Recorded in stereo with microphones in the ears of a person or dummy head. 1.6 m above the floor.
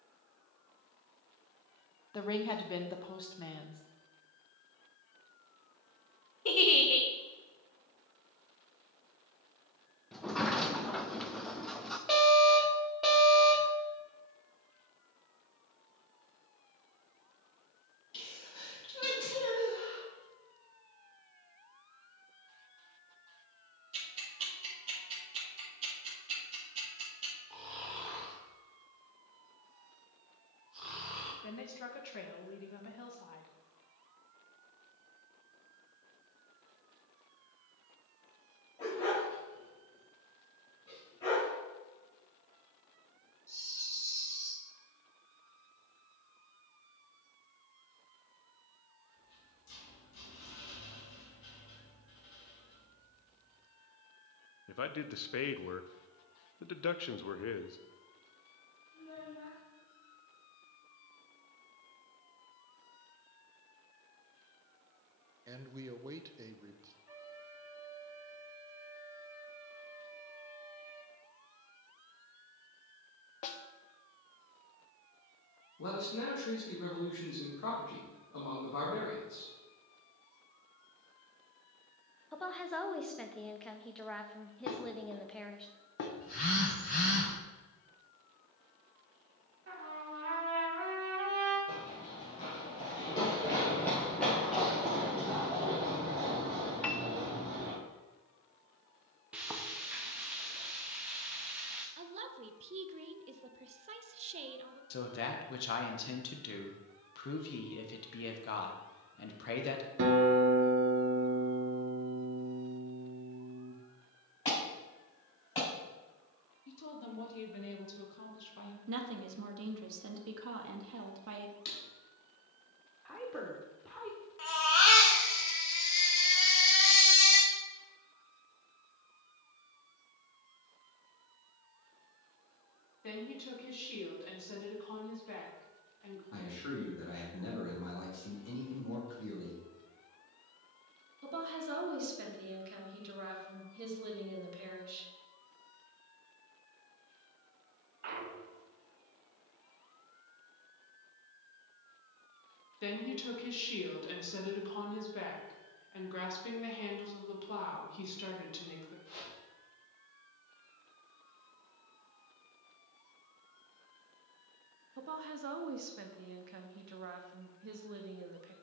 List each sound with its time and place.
2.1 s a woman speaking: 25° left (ahead or behind), 0.7 m
6.5 s a giggle: 45° left (ahead or behind), 0.8 m
10.1 s a sliding door: centre (ahead or behind), 0.6 m
12.1 s an alarm: centre (ahead or behind), 2 m
18.1 s a sneeze: 30° left (ahead or behind), 2.5 m
23.9 s ticking: 30° right (ahead or behind), 1.7 m
27.5 s snoring: centre (ahead or behind), 1.7 m
31.4 s a woman speaking: 50° left (ahead or behind), 1.2 m
38.8 s a dog barking: 30° left (ahead or behind), 3 m
43.5 s a rattle: 15° left (ahead or behind), 1.4 m
49.2 s a rattle: 70° left (ahead or behind), 3.5 m
54.7 s a man speaking: 70° left (ahead or behind), 0.5 m
58.9 s a child speaking: 40° left (ahead or behind), 2.5 m
65.5 s a man speaking: 15° right (ahead or behind), 0.5 m
67.1 s a flute: 15° right (ahead or behind), 0.6 m
73.4 s a snare drum: 45° left (ahead or behind), 0.5 m
75.8 s a man speaking: 75° left (ahead or behind), 1.9 m
82.3 s a woman speaking: 5° left (ahead or behind), 0.5 m
84.7 s dishes clattering: 50° left (ahead or behind), 1.2 m
86.2 s a phone buzzing: 45° left (ahead or behind), 3.5 m
89.7 s a trumpet: 55° right (ahead or behind), 3 m
91.7 s running footsteps: 45° left (ahead or behind), 2.5 m; by 97.7 s 35° right (ahead or behind), 3 m
96.8 s a piano: 5° left (ahead or behind), 0.6 m
99.3 s frying: 5° right (ahead or behind), 0.6 m
102.0 s a woman speaking: 35° right (ahead or behind), 0.8 m
104.9 s a man speaking: 60° left (ahead or behind), 1.0 m
110.0 s a guitar: 65° right (ahead or behind), 1.2 m
114.5 s an alarm: 30° left (ahead or behind), 3.5 m
116.7 s a woman speaking: 65° left (ahead or behind), 1.2 m
118.9 s a woman speaking: 70° right (ahead or behind), 0.9 m
121.7 s writing: 65° left (ahead or behind), 3 m
123.0 s a woman speaking: centre (ahead or behind), 1.1 m
124.4 s a baby crying: 75° left (ahead or behind), 1.6 m
133.0 s a woman speaking: 50° left (ahead or behind), 2.5 m
136.3 s a man speaking: 80° left, 2.5 m
141.2 s a woman speaking: 50° right (ahead or behind), 2 m
148.0 s a clunk: 50° right (ahead or behind), 0.6 m
152.8 s a woman speaking: 65° left (ahead or behind), 1.9 m
159.1 s a whoosh: 80° left, 3.5 m
165.0 s a woman speaking: 50° right (ahead or behind), 0.7 m